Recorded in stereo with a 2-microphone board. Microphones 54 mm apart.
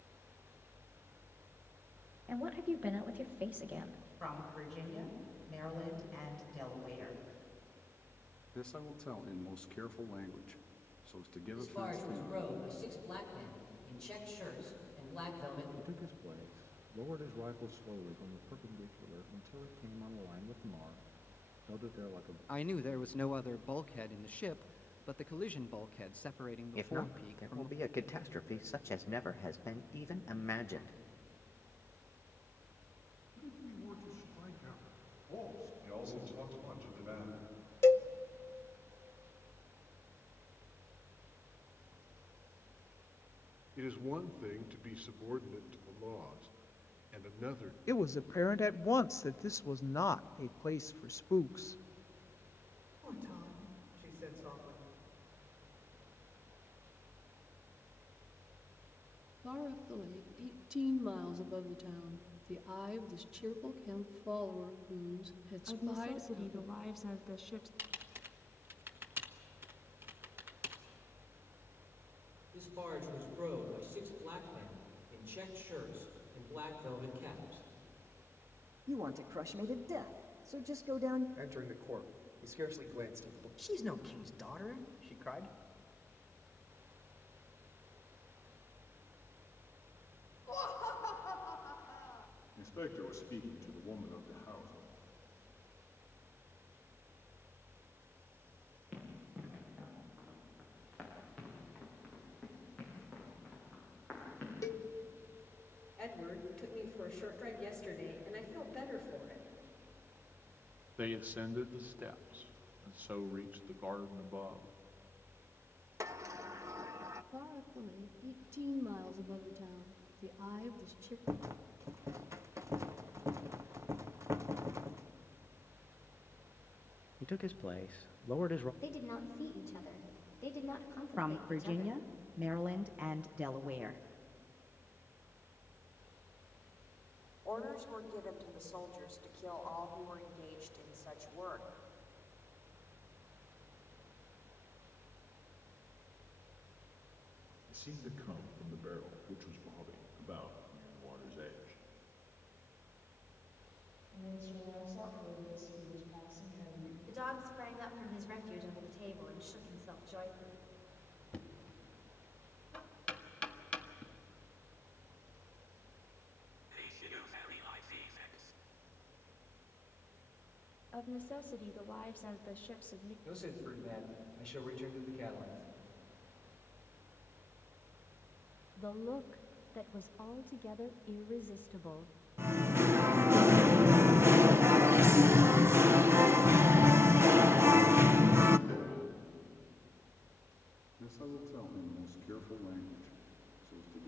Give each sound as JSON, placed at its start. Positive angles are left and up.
{"t": 2.3, "sound": "a woman speaking", "side_deg": -30, "distance_m": 1.6}
{"t": 4.2, "sound": "a woman speaking", "side_deg": 5, "distance_m": 9.0}
{"t": 8.5, "sound": "a man speaking", "side_deg": 20, "distance_m": 1.4}
{"t": 11.5, "sound": "a man speaking", "side_deg": 15, "distance_m": 8.5}
{"t": 15.8, "sound": "a man speaking", "side_deg": -65, "distance_m": 1.0}
{"t": 22.5, "sound": "a man speaking", "side_deg": 25, "distance_m": 0.5}
{"t": 26.8, "sound": "a man speaking", "side_deg": 60, "distance_m": 1.2}
{"t": 33.4, "sound": "a man speaking", "side_deg": 75, "distance_m": 4.5}
{"t": 35.8, "sound": "a man speaking", "side_deg": -20, "distance_m": 8.5}
{"t": 37.8, "sound": "a cowbell", "side_deg": 55, "distance_m": 0.9}
{"t": 43.8, "sound": "a man speaking", "side_deg": -25, "distance_m": 1.2}
{"t": 47.9, "sound": "a woman speaking", "side_deg": 65, "distance_m": 0.5}
{"t": 53.0, "sound": "a man speaking", "side_deg": -30, "distance_m": 7.5}
{"t": 59.4, "sound": "a woman speaking", "side_deg": -5, "distance_m": 1.3}
{"t": 65.7, "sound": "a woman speaking", "side_deg": 0, "distance_m": 2.0}
{"t": 67.8, "sound": "typing on a keyboard", "side_deg": -45, "distance_m": 1.3}
{"t": 72.5, "sound": "a man speaking", "side_deg": -35, "distance_m": 6.5}
{"t": 78.9, "sound": "a man speaking", "side_deg": -80, "distance_m": 1.1}
{"t": 81.4, "sound": "a man speaking", "side_deg": -60, "distance_m": 2.5}
{"t": 83.6, "sound": "a man speaking", "side_deg": 5, "distance_m": 1.8}
{"t": 90.5, "sound": "laughter", "side_deg": 70, "distance_m": 2.0}
{"t": 92.6, "sound": "a man speaking", "side_deg": 75, "distance_m": 3.0}
{"t": 98.9, "sound": "running footsteps", "side_deg": 0, "distance_m": 7.5}
{"t": 104.6, "sound": "a cowbell", "side_deg": 80, "distance_m": 1.3}
{"t": 106.0, "sound": "a woman speaking", "side_deg": 15, "distance_m": 4.5}
{"t": 111.0, "sound": "a man speaking", "side_deg": -30, "distance_m": 1.4}
{"t": 116.0, "sound": "a sliding door", "side_deg": -70, "distance_m": 0.9}
{"t": 117.3, "sound": "a woman speaking", "side_deg": -50, "distance_m": 1.5}
{"t": 121.3, "sound": "a rattle", "side_deg": -65, "distance_m": 0.7}
{"t": 127.2, "sound": "a man speaking", "side_deg": 25, "distance_m": 0.7}
{"t": 128.8, "sound": "a woman speaking", "side_deg": 60, "distance_m": 4.0}
{"t": 131.2, "sound": "a woman speaking", "side_deg": -25, "distance_m": 0.9}
{"t": 137.4, "sound": "a woman speaking", "side_deg": 40, "distance_m": 3.5}
{"t": 147.7, "sound": "a man speaking", "side_deg": -35, "distance_m": 2.0}
{"t": 154.1, "sound": "a woman speaking", "side_deg": 35, "distance_m": 9.5}
{"t": 157.1, "sound": "a woman speaking", "side_deg": -5, "distance_m": 5.5}
{"t": 161.3, "sound": "knocking", "side_deg": 25, "distance_m": 1.5}
{"t": 166.7, "sound": "whispering", "side_deg": -75, "distance_m": 1.3}
{"t": 170.9, "sound": "a woman speaking", "side_deg": 30, "distance_m": 1.5}
{"t": 173.2, "sound": "a man speaking", "side_deg": 15, "distance_m": 5.5}
{"t": 178.8, "sound": "a woman speaking", "side_deg": 35, "distance_m": 0.8}
{"t": 182.4, "sound": "singing", "side_deg": -50, "distance_m": 0.7}
{"t": 188.7, "sound": "a piano", "side_deg": 55, "distance_m": 8.0}
{"t": 191.0, "sound": "a man speaking", "side_deg": 80, "distance_m": 3.0}